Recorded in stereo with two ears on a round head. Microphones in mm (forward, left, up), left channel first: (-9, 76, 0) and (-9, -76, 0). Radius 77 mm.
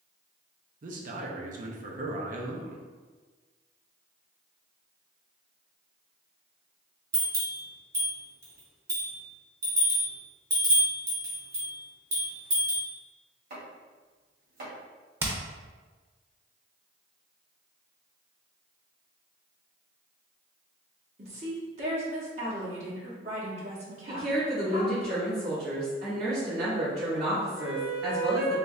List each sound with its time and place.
0.8 s a man speaking: 50° right (ahead or behind), 0.6 m
7.1 s a bell: 20° right (ahead or behind), 1.3 m
13.5 s chopping: 65° right (ahead or behind), 1.8 m
15.2 s hammering: 15° right (ahead or behind), 0.6 m
21.2 s a woman speaking: 40° right (ahead or behind), 1.2 m
24.1 s a woman speaking: 60° right (ahead or behind), 1.5 m
27.6 s a flute: 10° right (ahead or behind), 1.2 m